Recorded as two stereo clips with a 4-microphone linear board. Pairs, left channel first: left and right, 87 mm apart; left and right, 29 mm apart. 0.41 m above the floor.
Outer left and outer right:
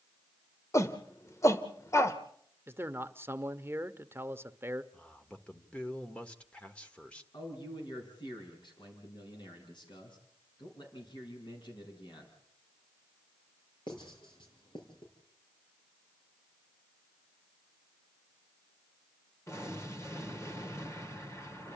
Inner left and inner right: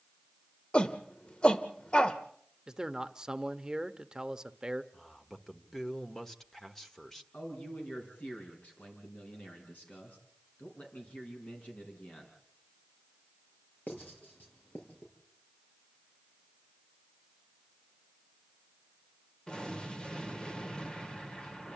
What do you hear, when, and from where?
0.7 s a shout: 35° left (ahead or behind), 1.0 m
2.7 s a man speaking: 25° right (ahead or behind), 0.8 m
4.9 s a man speaking: 15° left (ahead or behind), 1.3 m
7.3 s a man speaking: 65° left (ahead or behind), 4.5 m
13.9 s writing: 70° left (ahead or behind), 6 m
19.5 s an explosion: 30° left (ahead or behind), 1.6 m